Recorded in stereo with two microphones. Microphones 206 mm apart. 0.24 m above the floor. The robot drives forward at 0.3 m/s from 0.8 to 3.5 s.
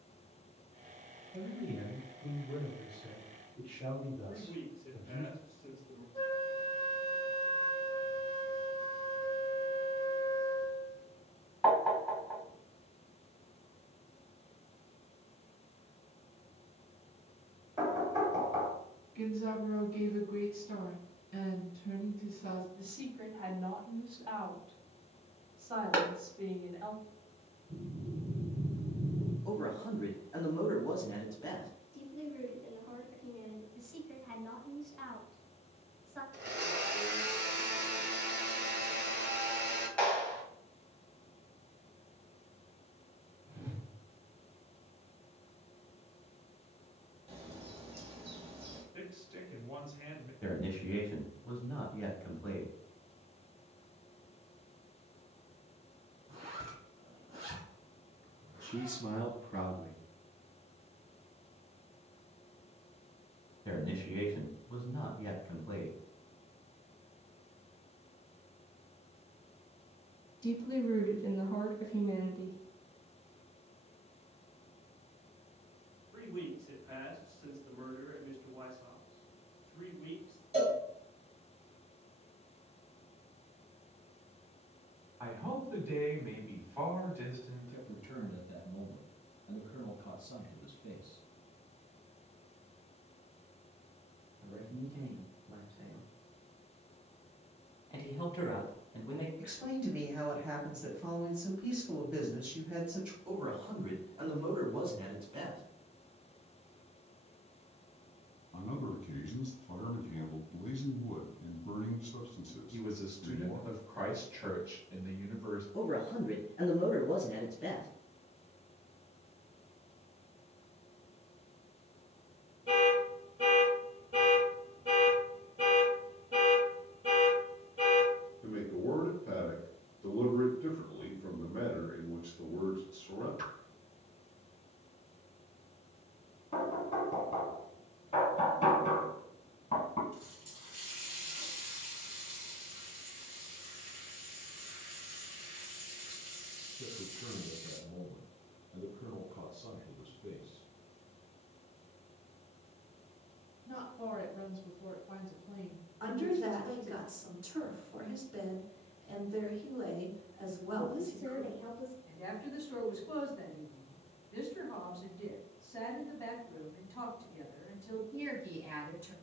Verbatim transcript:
And in the end, Queen Guinevere said, "It shall be Three thus." weeks had The passed since the Genzaburô gave a great start, and turning to Sazen, the secret had not oozed out. Silence being an elf. Over a hundred, and the motor wasn't at its best. Deeply rooted in the heart of humanity, the secret had not oozed out. Si- Big stick in one's hand. Their initiation was not yet complete. She smiled proudly. Their initiation was not yet complete. Deeply rooted in the heart of humanity. Three weeks had passed since the murder at Mister Weishoff's. Three weeks. I hope the day may be far distant. Kepler turned at that moment, and the colonel caught sight of his face. I reckon you came, laughed Sam. And he helped her up, and when they... Explain to me how it happens that following so peaceful a business, you had such... Over a hundred, and the motor wasn't at its best. On other occasions, the fireman handled blazing wood and burning substances. He was a student of Christ Church in the university. Over a hundred, and the motor wasn't at its best. To make a word emphatic, deliver it differently from the manner in which the words surround. Kepler turned at that moment, and the colonel caught sight of his face. Not far it runs before it finds a plain. Under that he got some turf for his bed, and there he lay as well as he could. And after the store was closed that evening, Mister Hobbs and Dick sat in the back room and talked together until... Here, he added,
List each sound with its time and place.
1.3 s a man speaking: 5° left (ahead or behind), 1.5 m
4.3 s a man speaking: 45° left (ahead or behind), 1.8 m
6.1 s a flute: 20° left (ahead or behind), 1.3 m
11.6 s tapping: centre (ahead or behind), 0.7 m
17.8 s knocking: 20° right (ahead or behind), 0.8 m
19.1 s a woman speaking: 50° left (ahead or behind), 1.9 m
22.8 s a woman speaking: 30° right (ahead or behind), 1.1 m
25.9 s a clap: 10° left (ahead or behind), 0.8 m
27.7 s breathing: 20° right (ahead or behind), 0.5 m
29.4 s a man speaking: 15° left (ahead or behind), 1.0 m
31.9 s a woman speaking: 35° right (ahead or behind), 1.4 m
33.8 s a woman speaking: centre (ahead or behind), 1.0 m
36.3 s a blender: 60° right (ahead or behind), 0.7 m
40.0 s a clap: 5° left (ahead or behind), 1.2 m
43.5 s a whoosh: 15° right (ahead or behind), 0.7 m
47.3 s a bird: 30° right (ahead or behind), 0.6 m
48.9 s a man speaking: 25° right (ahead or behind), 1.1 m
50.4 s a man speaking: 5° left (ahead or behind), 0.9 m
56.3 s a zipper: 35° right (ahead or behind), 1.6 m
58.6 s a man speaking: 40° left (ahead or behind), 1.7 m
63.6 s a man speaking: 25° left (ahead or behind), 1.2 m
70.4 s a woman speaking: 20° left (ahead or behind), 1.0 m
76.1 s a man speaking: 20° right (ahead or behind), 1.7 m
80.5 s a cowbell: 30° right (ahead or behind), 1.9 m
85.2 s a man speaking: 10° right (ahead or behind), 1.5 m
87.7 s a man speaking: 45° left (ahead or behind), 1.8 m
94.4 s a man speaking: 20° right (ahead or behind), 1.1 m
97.9 s a man speaking: 25° left (ahead or behind), 1.4 m
99.4 s a woman speaking: 5° right (ahead or behind), 1.0 m
103.2 s a man speaking: 30° right (ahead or behind), 1.3 m
108.5 s a man speaking: 35° left (ahead or behind), 1.1 m
112.7 s a man speaking: 10° right (ahead or behind), 1.1 m
115.7 s a man speaking: 35° left (ahead or behind), 1.5 m
122.7 s an alarm: 35° right (ahead or behind), 1.2 m
128.4 s a man speaking: 40° left (ahead or behind), 1.7 m
133.4 s a whoosh: 45° right (ahead or behind), 0.5 m
136.5 s knocking: 35° left (ahead or behind), 0.8 m
140.1 s a running tap: 45° left (ahead or behind), 2.0 m
146.8 s a man speaking: 30° left (ahead or behind), 1.2 m
153.7 s a woman speaking: 30° left (ahead or behind), 1.5 m
156.0 s a woman speaking: 45° right (ahead or behind), 1.3 m
160.8 s a woman speaking: 30° left (ahead or behind), 1.4 m
162.1 s a woman speaking: 15° left (ahead or behind), 1.4 m
168.1 s a woman speaking: 10° right (ahead or behind), 1.3 m